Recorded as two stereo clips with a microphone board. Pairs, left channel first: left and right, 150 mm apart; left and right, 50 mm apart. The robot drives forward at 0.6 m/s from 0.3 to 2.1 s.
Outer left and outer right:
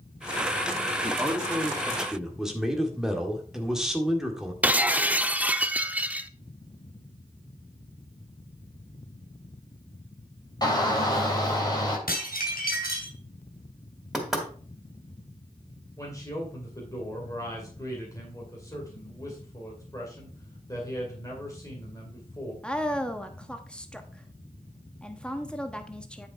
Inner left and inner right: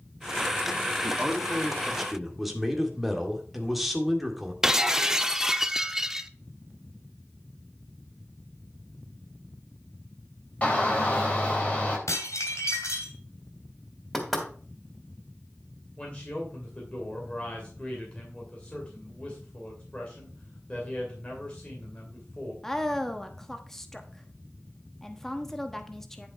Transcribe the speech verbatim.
The artifact in question was made of metal and was cylindrical. When she opened the door, her eyes greeted him with a certain wistful expression that he had never seen in them before. Oh, a clock struck, and Thong settled back in his chair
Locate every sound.
1.0 s a man speaking: 5° right (ahead or behind), 1.4 m
4.6 s breaking glass: 10° right (ahead or behind), 0.5 m
10.6 s a shout: 25° left (ahead or behind), 3.5 m
12.1 s dishes clattering: 80° left, 2.5 m
14.1 s knocking: centre (ahead or behind), 2.5 m
16.0 s a man speaking: 20° left (ahead or behind), 2.5 m
22.6 s a woman speaking: 5° left (ahead or behind), 1.0 m